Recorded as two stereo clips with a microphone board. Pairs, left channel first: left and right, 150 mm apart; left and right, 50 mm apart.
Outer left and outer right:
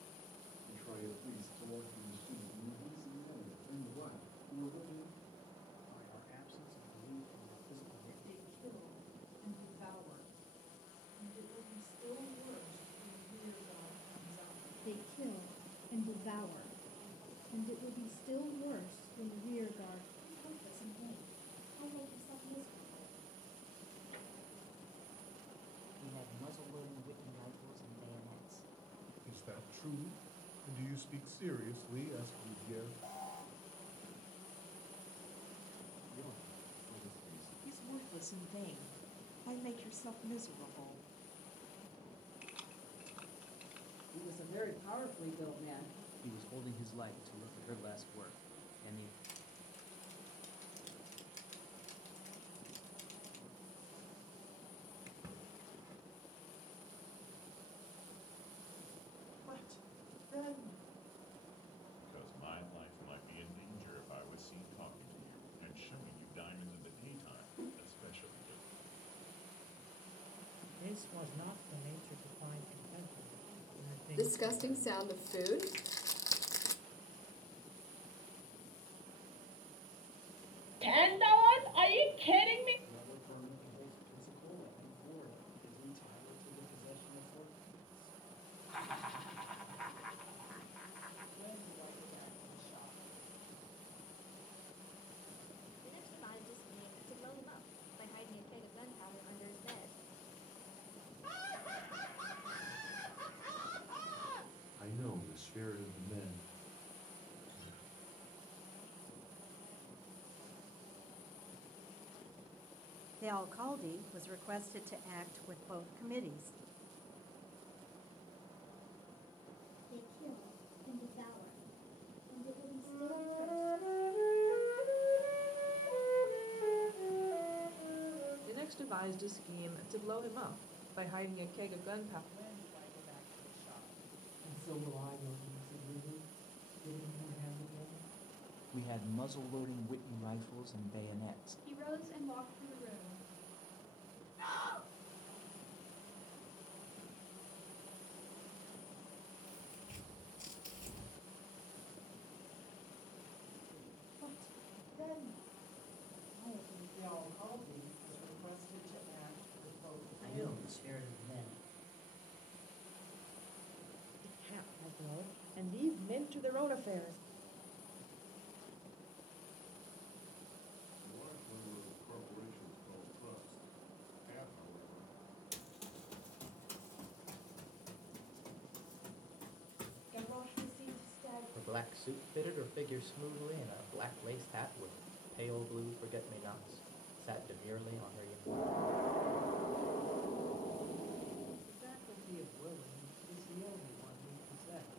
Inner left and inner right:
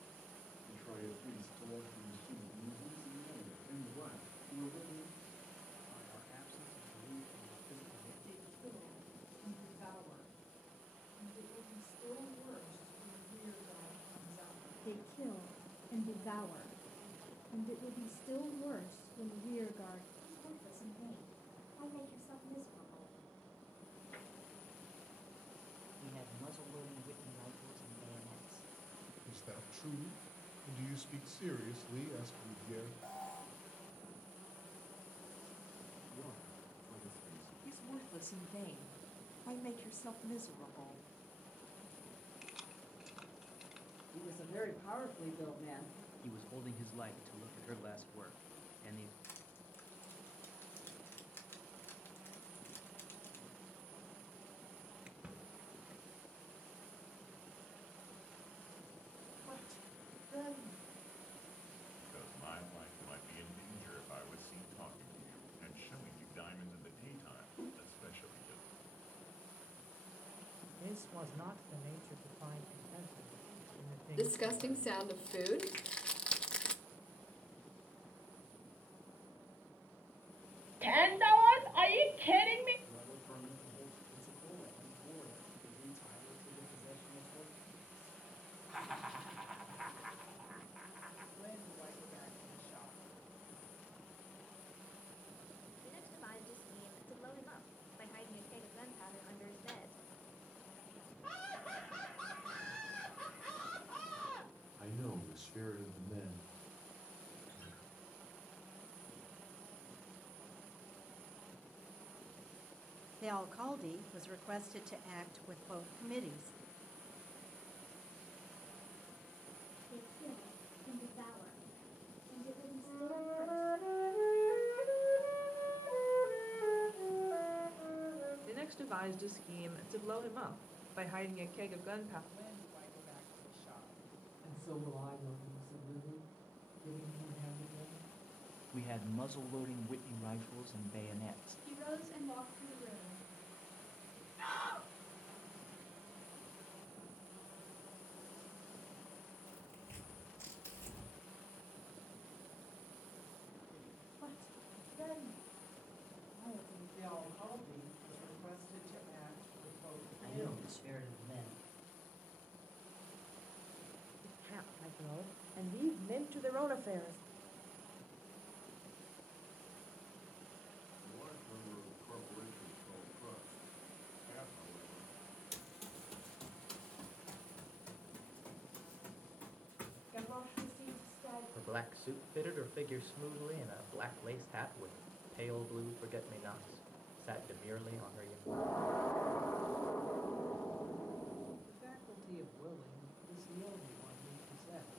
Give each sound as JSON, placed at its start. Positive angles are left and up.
{"t": 0.7, "sound": "a man speaking", "side_deg": 15, "distance_m": 2.0}
{"t": 4.9, "sound": "a man speaking", "side_deg": 70, "distance_m": 0.8}
{"t": 8.2, "sound": "a woman speaking", "side_deg": 10, "distance_m": 3.0}
{"t": 14.8, "sound": "a woman speaking", "side_deg": 65, "distance_m": 0.5}
{"t": 20.2, "sound": "a woman speaking", "side_deg": 50, "distance_m": 2.0}
{"t": 24.1, "sound": "tapping", "side_deg": 45, "distance_m": 3.0}
{"t": 26.0, "sound": "a man speaking", "side_deg": -25, "distance_m": 0.8}
{"t": 29.3, "sound": "a man speaking", "side_deg": -15, "distance_m": 0.8}
{"t": 33.0, "sound": "an alarm", "side_deg": 30, "distance_m": 1.9}
{"t": 36.1, "sound": "a man speaking", "side_deg": 55, "distance_m": 1.6}
{"t": 37.6, "sound": "a woman speaking", "side_deg": 45, "distance_m": 0.7}
{"t": 42.4, "sound": "keys jangling", "side_deg": -10, "distance_m": 0.7}
{"t": 44.1, "sound": "a woman speaking", "side_deg": 65, "distance_m": 1.1}
{"t": 46.2, "sound": "a man speaking", "side_deg": 30, "distance_m": 0.7}
{"t": 49.2, "sound": "crushing", "side_deg": 55, "distance_m": 1.1}
{"t": 55.1, "sound": "a splash", "side_deg": -25, "distance_m": 0.8}
{"t": 59.5, "sound": "a woman speaking", "side_deg": 10, "distance_m": 3.0}
{"t": 62.0, "sound": "a man speaking", "side_deg": 45, "distance_m": 1.1}
{"t": 67.6, "sound": "a whoosh", "side_deg": 35, "distance_m": 1.3}
{"t": 70.8, "sound": "a man speaking", "side_deg": -70, "distance_m": 0.5}
{"t": 74.2, "sound": "crumpling", "side_deg": 20, "distance_m": 0.6}
{"t": 75.7, "sound": "a finger snap", "side_deg": 50, "distance_m": 1.4}
{"t": 80.8, "sound": "a shout", "side_deg": -45, "distance_m": 0.9}
{"t": 82.8, "sound": "a man speaking", "side_deg": 85, "distance_m": 1.6}
{"t": 88.7, "sound": "laughter", "side_deg": 0, "distance_m": 1.5}
{"t": 91.3, "sound": "a woman speaking", "side_deg": 55, "distance_m": 2.5}
{"t": 95.8, "sound": "a woman speaking", "side_deg": 35, "distance_m": 0.9}
{"t": 99.7, "sound": "a microwave", "side_deg": 15, "distance_m": 2.0}
{"t": 101.2, "sound": "laughter", "side_deg": 20, "distance_m": 1.2}
{"t": 104.8, "sound": "a man speaking", "side_deg": -5, "distance_m": 1.0}
{"t": 107.5, "sound": "a guitar", "side_deg": 35, "distance_m": 4.0}
{"t": 113.2, "sound": "a woman speaking", "side_deg": -15, "distance_m": 0.5}
{"t": 119.9, "sound": "a woman speaking", "side_deg": 65, "distance_m": 2.5}
{"t": 122.8, "sound": "a flute", "side_deg": 55, "distance_m": 2.5}
{"t": 128.5, "sound": "a woman speaking", "side_deg": -30, "distance_m": 0.7}
{"t": 132.3, "sound": "a woman speaking", "side_deg": -20, "distance_m": 1.3}
{"t": 134.4, "sound": "a woman speaking", "side_deg": 20, "distance_m": 1.7}
{"t": 138.7, "sound": "a man speaking", "side_deg": 30, "distance_m": 0.5}
{"t": 141.7, "sound": "a woman speaking", "side_deg": 10, "distance_m": 1.6}
{"t": 144.4, "sound": "a scream", "side_deg": 30, "distance_m": 2.0}
{"t": 149.5, "sound": "tearing paper", "side_deg": 75, "distance_m": 2.5}
{"t": 154.2, "sound": "a woman speaking", "side_deg": 60, "distance_m": 1.9}
{"t": 156.9, "sound": "a woman speaking", "side_deg": 30, "distance_m": 4.0}
{"t": 160.2, "sound": "a man speaking", "side_deg": 5, "distance_m": 3.0}
{"t": 164.2, "sound": "a woman speaking", "side_deg": -55, "distance_m": 0.5}
{"t": 171.0, "sound": "a man speaking", "side_deg": 80, "distance_m": 1.8}
{"t": 175.5, "sound": "running footsteps", "side_deg": -5, "distance_m": 1.4}
{"t": 180.1, "sound": "a woman speaking", "side_deg": 70, "distance_m": 3.0}
{"t": 181.6, "sound": "a man speaking", "side_deg": -35, "distance_m": 0.7}
{"t": 188.5, "sound": "an explosion", "side_deg": 75, "distance_m": 1.5}
{"t": 191.7, "sound": "a man speaking", "side_deg": 5, "distance_m": 1.4}